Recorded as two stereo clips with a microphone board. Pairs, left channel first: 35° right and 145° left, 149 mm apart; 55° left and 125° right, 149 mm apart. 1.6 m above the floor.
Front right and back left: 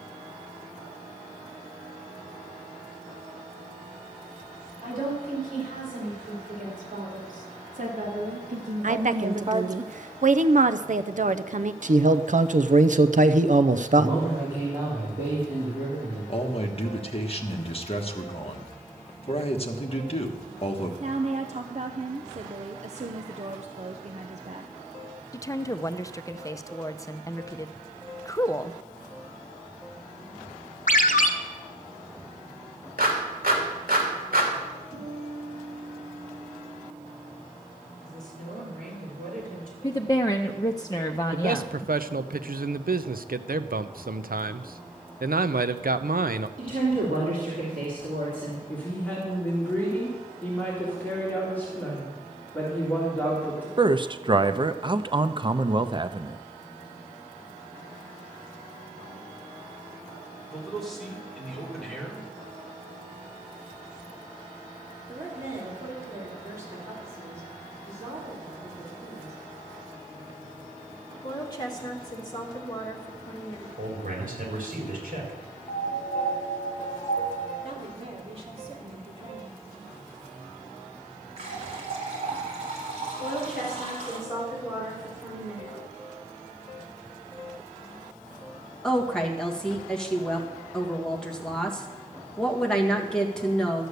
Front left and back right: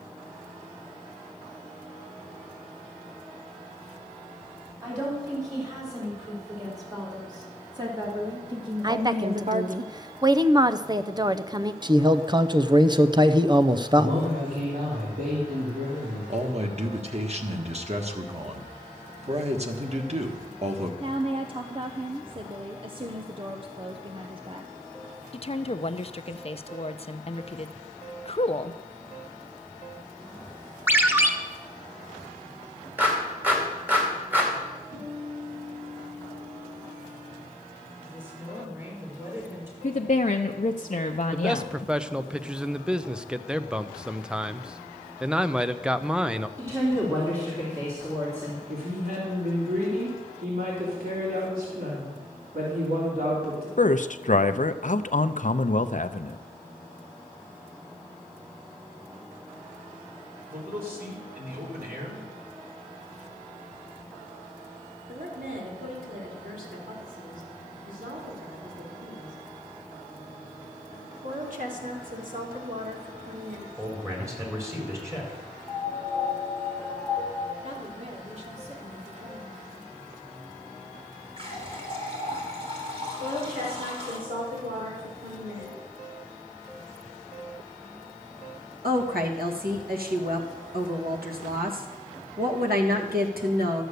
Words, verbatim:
I don't think he has any proof against Barbers, said Beverly, thinking I beckoned to Barbie, waiting modestly at the door to come in. She held Concho's rein so tight he almost stopped. All my dubitation and distress were gone, for I had something to do, although... Now may I talk about him? Said Billy, as soon as the door was closed behind his back. She turned her wonder-stricken face towards him and repeated, cool. You're the Baron Ritzner von The best professional pitchers in the business get their bumps sometimes. And I might have got mine. He turned her wonder-stricken face towards him. If he hadn't been greedy, he might have carried out his plan. But he wanted out of the first driver out on Commonwealth Avenue. A little sleep in the open air? The red men put it to their diversity offices, dissolved them as they pleased. Boiled chestnuts and salted water for coming in. Old Rance had received his check. Now we where we shall sit in the train. Boiled chestnuts and salted water for coming in. Oh, cried Elsie, as she wept over Walter's loss. What would I not give to know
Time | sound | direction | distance
4.8 | a woman speaking | 170° left | 7.5 m
8.8 | a woman speaking | 175° left | 0.5 m
11.8 | a man speaking | 175° left | 0.6 m
14.0 | a man speaking | 145° right | 3 m
16.3 | a man speaking | 80° right | 1.4 m
21.0 | a woman speaking | 175° right | 0.7 m
25.3 | a woman speaking | 25° left | 0.6 m
30.9 | a ringtone | 50° right | 1.0 m
33.0 | a clap | 160° left | 2.5 m
34.9 | a guitar | 105° right | 5.5 m
38.0 | a woman speaking | 165° left | 6 m
39.8 | a woman speaking | 30° left | 0.6 m
41.3 | a man speaking | 155° left | 0.6 m
46.6 | a woman speaking | 170° left | 3.5 m
48.7 | a woman speaking | 115° right | 3.5 m
53.8 | a man speaking | 90° left | 0.6 m
60.5 | a man speaking | 125° right | 3.5 m
65.1 | a woman speaking | 145° right | 4 m
71.2 | a woman speaking | 95° right | 2.5 m
73.8 | a man speaking | 165° left | 4 m
75.7 | a piano | 5° right | 1.2 m
77.6 | a woman speaking | 165° right | 3 m
81.4 | a running tap | 170° right | 3 m
83.2 | a woman speaking | 135° right | 7 m
88.8 | a woman speaking | 120° right | 2.0 m